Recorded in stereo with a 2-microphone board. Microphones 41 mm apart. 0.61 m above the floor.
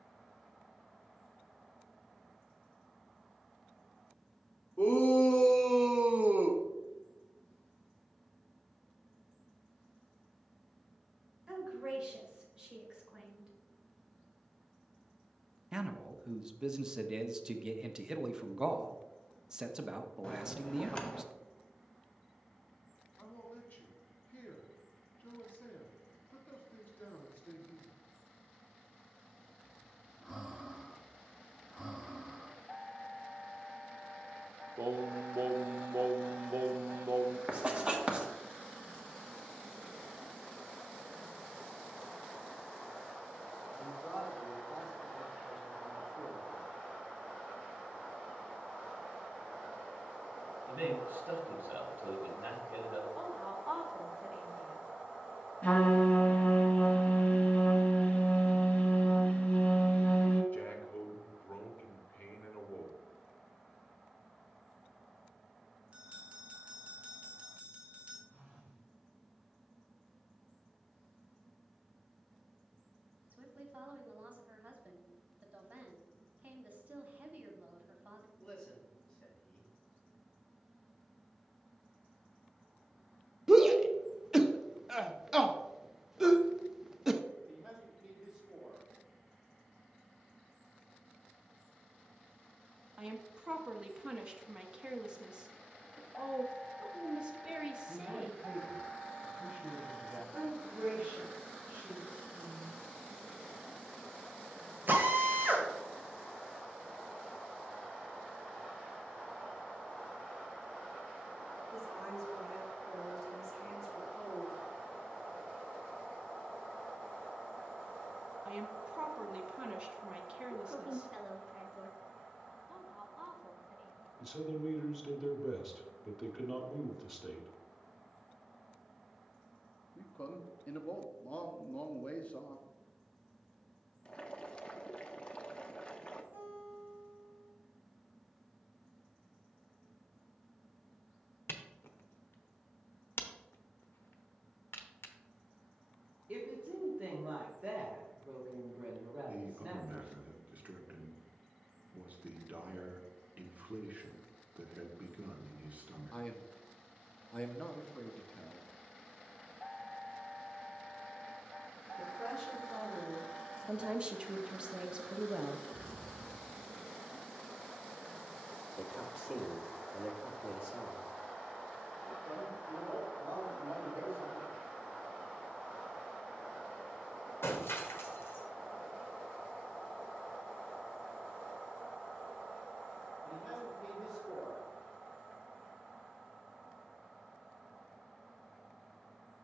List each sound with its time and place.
4.8 s a shout: 45° left (ahead or behind), 1.1 m; by 6.6 s 55° right (ahead or behind), 1.0 m
11.5 s a woman speaking: 20° right (ahead or behind), 2 m
15.7 s a man speaking: 15° right (ahead or behind), 0.6 m
20.2 s a bell: 20° left (ahead or behind), 0.8 m
23.2 s a man speaking: 40° left (ahead or behind), 1.6 m
29.6 s breathing: 15° right (ahead or behind), 1.3 m
34.8 s singing: 70° right (ahead or behind), 0.5 m
37.5 s writing: 25° right (ahead or behind), 1.0 m
43.7 s a man speaking: 10° right (ahead or behind), 1.6 m
50.7 s a man speaking: 50° right (ahead or behind), 1.4 m
53.2 s a woman speaking: 15° right (ahead or behind), 1.2 m
55.6 s a trumpet: 40° left (ahead or behind), 1.0 m
60.5 s a man speaking: 45° left (ahead or behind), 1.2 m
65.9 s a bell: 30° right (ahead or behind), 1.2 m
68.3 s a phone buzzing: 25° right (ahead or behind), 2.5 m
73.3 s a woman speaking: 40° right (ahead or behind), 1.3 m
78.4 s a man speaking: 15° left (ahead or behind), 2.5 m
83.5 s a shout: 10° right (ahead or behind), 0.6 m
87.4 s a man speaking: 10° right (ahead or behind), 2.5 m
93.0 s a woman speaking: 20° right (ahead or behind), 0.8 m
97.9 s a man speaking: 30° right (ahead or behind), 2.5 m
100.3 s a woman speaking: 45° right (ahead or behind), 2.0 m
104.9 s a drill: 60° right (ahead or behind), 1.3 m
111.7 s a woman speaking: centre (ahead or behind), 3.5 m
118.5 s a woman speaking: 25° right (ahead or behind), 0.8 m
120.5 s a woman speaking: 15° right (ahead or behind), 1.2 m
122.7 s a woman speaking: 10° right (ahead or behind), 0.8 m
124.2 s a man speaking: 5° right (ahead or behind), 1.2 m
129.9 s a man speaking: 30° left (ahead or behind), 0.7 m
134.1 s boiling: 25° left (ahead or behind), 0.6 m
136.3 s a guitar: 45° right (ahead or behind), 2.5 m
141.5 s a camera shutter: 70° left (ahead or behind), 0.8 m
146.3 s a woman speaking: 35° right (ahead or behind), 1.4 m
149.3 s a man speaking: 40° right (ahead or behind), 1.2 m
156.1 s a man speaking: 25° left (ahead or behind), 0.8 m
162.0 s a woman speaking: 15° right (ahead or behind), 2 m
163.7 s a woman speaking: 25° right (ahead or behind), 0.7 m
165.7 s an explosion: 40° right (ahead or behind), 0.7 m
168.8 s a man speaking: 5° right (ahead or behind), 0.9 m
172.0 s a man speaking: 55° right (ahead or behind), 3 m
177.4 s breaking glass: 70° left (ahead or behind), 0.9 m
183.2 s a man speaking: 5° right (ahead or behind), 2.0 m